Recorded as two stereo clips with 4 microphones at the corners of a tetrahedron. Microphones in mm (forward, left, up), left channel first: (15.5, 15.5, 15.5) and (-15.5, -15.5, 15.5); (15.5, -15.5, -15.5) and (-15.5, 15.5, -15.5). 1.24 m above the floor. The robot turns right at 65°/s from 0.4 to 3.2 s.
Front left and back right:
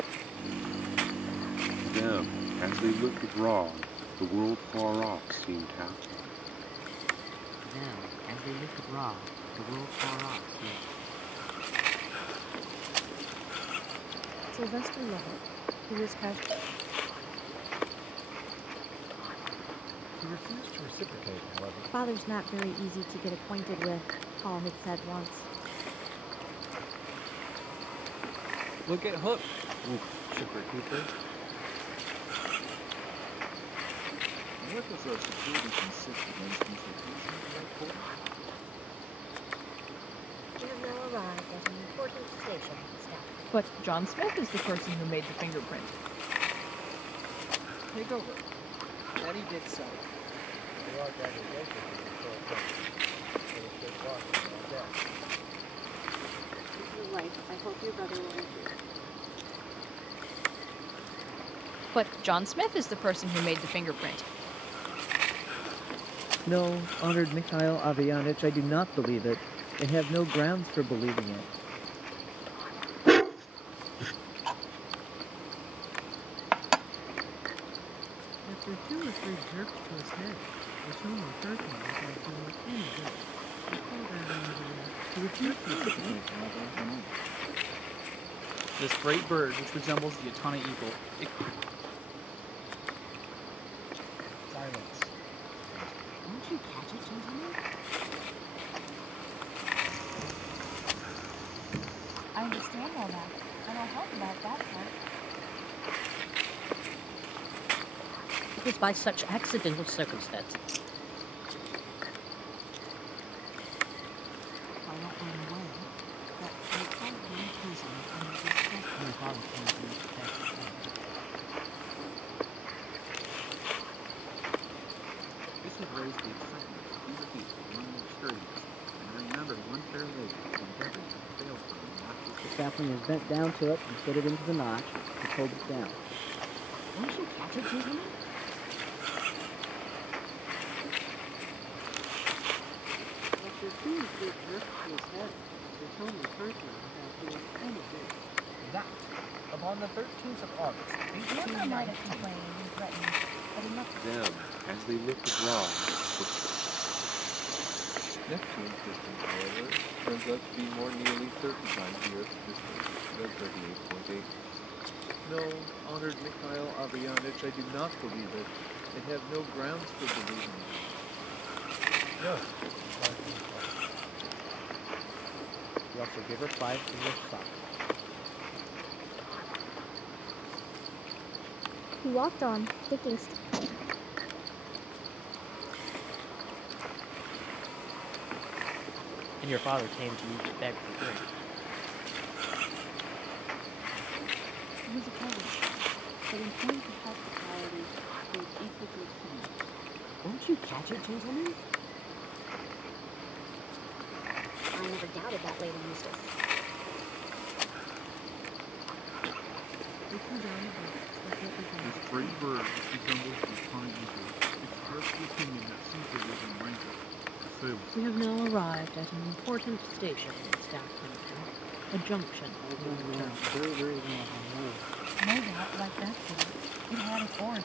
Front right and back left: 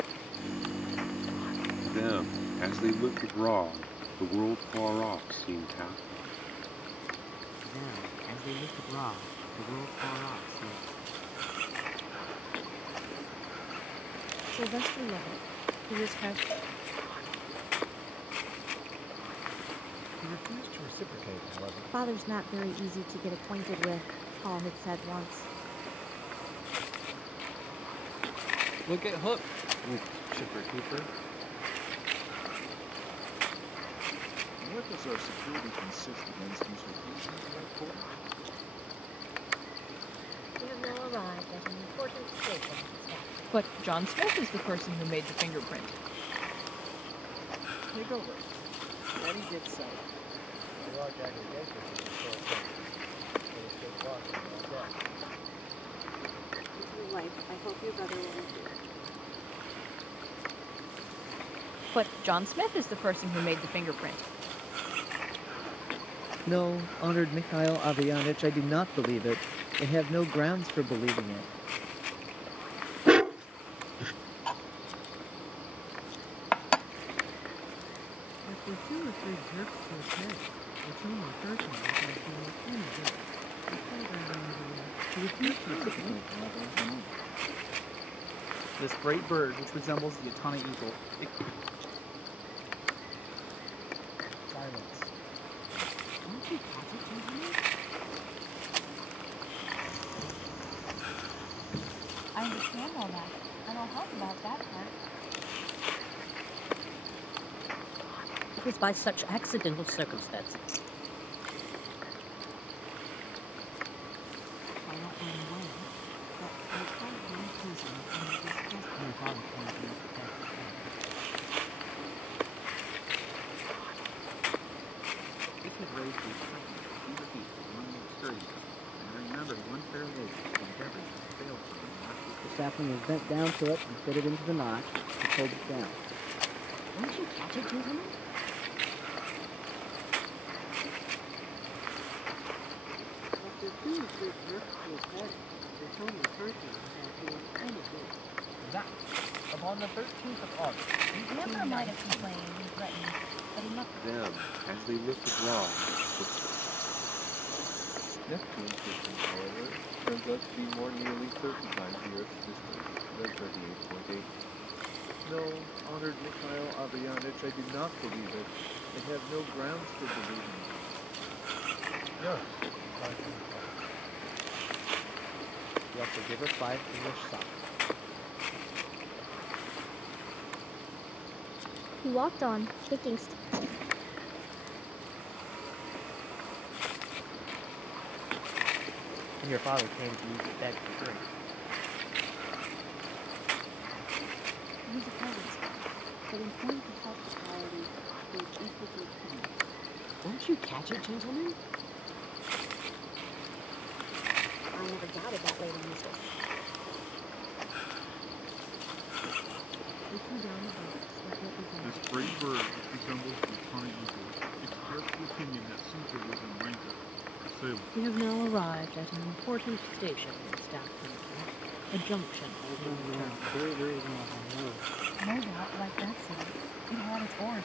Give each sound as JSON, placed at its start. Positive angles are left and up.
{"t": 1.9, "sound": "a man speaking", "azimuth_deg": 175}
{"t": 7.7, "sound": "a man speaking", "azimuth_deg": -80}
{"t": 14.5, "sound": "a woman speaking", "azimuth_deg": -150}
{"t": 16.5, "sound": "a cowbell", "azimuth_deg": -80}
{"t": 20.2, "sound": "a man speaking", "azimuth_deg": 175}
{"t": 21.9, "sound": "a woman speaking", "azimuth_deg": 95}
{"t": 28.9, "sound": "a man speaking", "azimuth_deg": -105}
{"t": 34.6, "sound": "a man speaking", "azimuth_deg": -145}
{"t": 40.6, "sound": "a woman speaking", "azimuth_deg": -105}
{"t": 43.5, "sound": "a woman speaking", "azimuth_deg": 25}
{"t": 47.9, "sound": "a woman speaking", "azimuth_deg": 155}
{"t": 50.8, "sound": "a man speaking", "azimuth_deg": 175}
{"t": 56.8, "sound": "a woman speaking", "azimuth_deg": -75}
{"t": 62.0, "sound": "a woman speaking", "azimuth_deg": 145}
{"t": 66.5, "sound": "a man speaking", "azimuth_deg": 25}
{"t": 73.1, "sound": "a dog barking", "azimuth_deg": 130}
{"t": 74.5, "sound": "cutlery clinking", "azimuth_deg": -75}
{"t": 78.4, "sound": "a woman speaking", "azimuth_deg": -60}
{"t": 85.2, "sound": "a man speaking", "azimuth_deg": -5}
{"t": 88.8, "sound": "a man speaking", "azimuth_deg": -40}
{"t": 91.4, "sound": "an explosion", "azimuth_deg": -100}
{"t": 94.5, "sound": "a man speaking", "azimuth_deg": -40}
{"t": 96.3, "sound": "a woman speaking", "azimuth_deg": -30}
{"t": 99.8, "sound": "a thud", "azimuth_deg": -30}
{"t": 102.3, "sound": "a woman speaking", "azimuth_deg": -100}
{"t": 108.6, "sound": "a man speaking", "azimuth_deg": -10}
{"t": 110.7, "sound": "a dropped coin", "azimuth_deg": -40}
{"t": 114.9, "sound": "a woman speaking", "azimuth_deg": -40}
{"t": 119.0, "sound": "a man speaking", "azimuth_deg": -75}
{"t": 125.6, "sound": "a man speaking", "azimuth_deg": -95}
{"t": 132.4, "sound": "a man speaking", "azimuth_deg": 95}
{"t": 137.0, "sound": "a woman speaking", "azimuth_deg": -165}
{"t": 143.4, "sound": "a woman speaking", "azimuth_deg": -30}
{"t": 148.6, "sound": "a man speaking", "azimuth_deg": -105}
{"t": 151.3, "sound": "a woman speaking", "azimuth_deg": -130}
{"t": 153.9, "sound": "a man speaking", "azimuth_deg": 155}
{"t": 155.2, "sound": "a hiss", "azimuth_deg": -60}
{"t": 158.3, "sound": "a man speaking", "azimuth_deg": -65}
{"t": 165.2, "sound": "a man speaking", "azimuth_deg": 150}
{"t": 172.2, "sound": "a man speaking", "azimuth_deg": -140}
{"t": 175.9, "sound": "a man speaking", "azimuth_deg": 25}
{"t": 182.0, "sound": "a woman speaking", "azimuth_deg": 40}
{"t": 183.4, "sound": "a gunshot", "azimuth_deg": 145}
{"t": 189.4, "sound": "a man speaking", "azimuth_deg": 135}
{"t": 194.9, "sound": "a woman speaking", "azimuth_deg": 150}
{"t": 200.2, "sound": "a woman speaking", "azimuth_deg": 20}
{"t": 204.8, "sound": "a woman speaking", "azimuth_deg": -25}
{"t": 210.1, "sound": "a woman speaking", "azimuth_deg": -55}
{"t": 211.8, "sound": "a man speaking", "azimuth_deg": -165}
{"t": 217.9, "sound": "a woman speaking", "azimuth_deg": 0}
{"t": 222.6, "sound": "a man speaking", "azimuth_deg": -140}
{"t": 225.2, "sound": "a woman speaking", "azimuth_deg": -70}